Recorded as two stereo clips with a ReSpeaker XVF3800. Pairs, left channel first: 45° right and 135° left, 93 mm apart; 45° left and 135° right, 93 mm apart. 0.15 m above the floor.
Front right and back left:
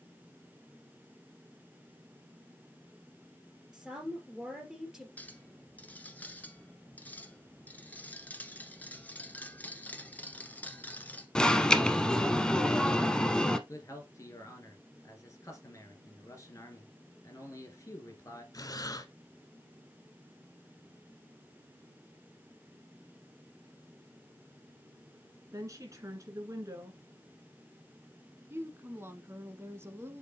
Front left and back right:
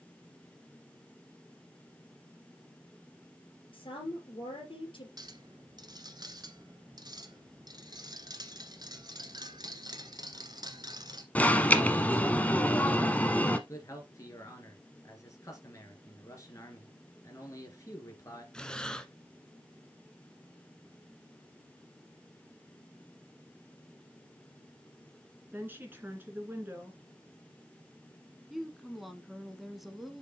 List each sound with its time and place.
3.7 s a woman speaking: 50° left, 3.5 m
5.2 s a clink: 115° right, 1.1 m
11.3 s an alarm: 15° left, 0.9 m
13.7 s a man speaking: straight ahead, 2.5 m
18.5 s breathing: 35° right, 0.8 m
25.5 s a woman speaking: 170° left, 2 m
28.5 s a woman speaking: 140° left, 1.1 m